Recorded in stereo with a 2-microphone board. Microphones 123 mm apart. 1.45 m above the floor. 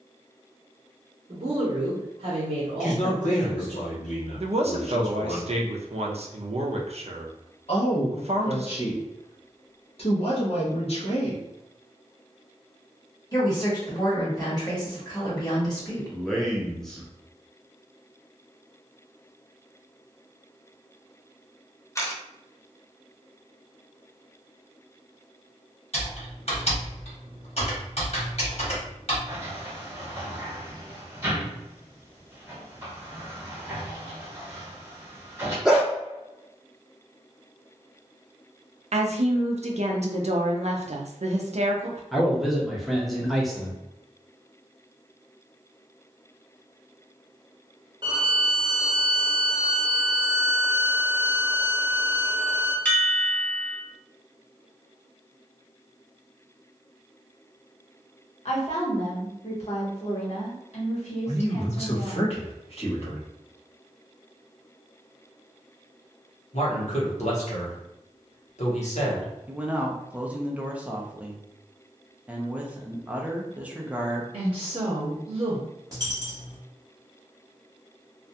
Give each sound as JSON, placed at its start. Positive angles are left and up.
{"t": 1.3, "sound": "a woman speaking", "side_deg": -55, "distance_m": 0.9}
{"t": 2.8, "sound": "a man speaking", "side_deg": 80, "distance_m": 0.8}
{"t": 4.4, "sound": "a man speaking", "side_deg": -55, "distance_m": 0.5}
{"t": 7.7, "sound": "a woman speaking", "side_deg": 55, "distance_m": 0.7}
{"t": 13.3, "sound": "a woman speaking", "side_deg": 30, "distance_m": 1.4}
{"t": 16.1, "sound": "a man speaking", "side_deg": 5, "distance_m": 0.8}
{"t": 21.9, "sound": "a camera shutter", "side_deg": 25, "distance_m": 0.7}
{"t": 25.9, "sound": "typing on a keyboard", "side_deg": 55, "distance_m": 1.3}
{"t": 29.3, "sound": "a sliding door", "side_deg": -20, "distance_m": 0.9}
{"t": 35.6, "sound": "a dog barking", "side_deg": -5, "distance_m": 1.0}
{"t": 38.9, "sound": "a woman speaking", "side_deg": -60, "distance_m": 0.5}
{"t": 42.1, "sound": "a man speaking", "side_deg": 0, "distance_m": 0.8}
{"t": 48.0, "sound": "a violin", "side_deg": -40, "distance_m": 0.9}
{"t": 52.9, "sound": "a chime", "side_deg": 10, "distance_m": 0.6}
{"t": 58.5, "sound": "a woman speaking", "side_deg": 65, "distance_m": 1.1}
{"t": 61.3, "sound": "a man speaking", "side_deg": 50, "distance_m": 1.2}
{"t": 66.5, "sound": "a man speaking", "side_deg": 70, "distance_m": 1.0}
{"t": 69.5, "sound": "a man speaking", "side_deg": -10, "distance_m": 0.5}
{"t": 74.3, "sound": "a woman speaking", "side_deg": -40, "distance_m": 0.6}
{"t": 75.9, "sound": "a dropped coin", "side_deg": -30, "distance_m": 1.0}